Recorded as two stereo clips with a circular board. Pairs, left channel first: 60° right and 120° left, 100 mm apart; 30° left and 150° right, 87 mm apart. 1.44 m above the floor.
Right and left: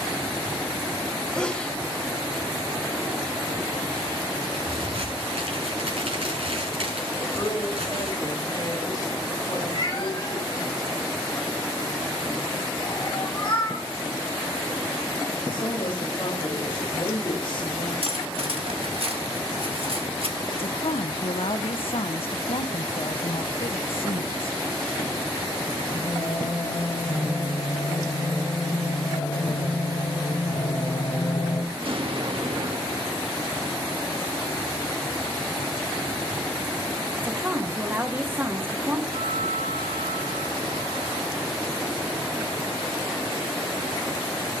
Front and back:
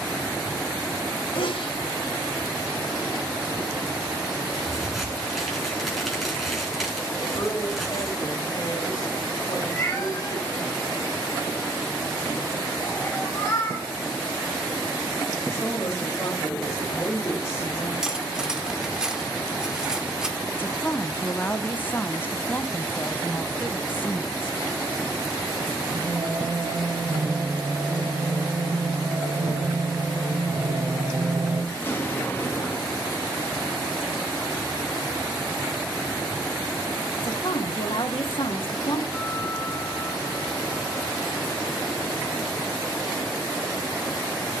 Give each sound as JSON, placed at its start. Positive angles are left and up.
{"t": 1.4, "sound": "a sneeze", "azimuth_deg": 20, "distance_m": 2.0}
{"t": 4.5, "sound": "a crack", "azimuth_deg": 120, "distance_m": 5.5}
{"t": 7.2, "sound": "a woman speaking", "azimuth_deg": -15, "distance_m": 6.0}
{"t": 9.6, "sound": "a cat meowing", "azimuth_deg": -30, "distance_m": 5.0}
{"t": 15.5, "sound": "a woman speaking", "azimuth_deg": -30, "distance_m": 6.5}
{"t": 18.0, "sound": "cutlery clinking", "azimuth_deg": 130, "distance_m": 2.0}
{"t": 20.5, "sound": "a woman speaking", "azimuth_deg": -40, "distance_m": 1.0}
{"t": 25.9, "sound": "singing", "azimuth_deg": -100, "distance_m": 2.5}
{"t": 31.7, "sound": "an explosion", "azimuth_deg": 95, "distance_m": 2.0}
{"t": 37.2, "sound": "a woman speaking", "azimuth_deg": 50, "distance_m": 2.5}
{"t": 39.1, "sound": "a guitar", "azimuth_deg": 140, "distance_m": 6.5}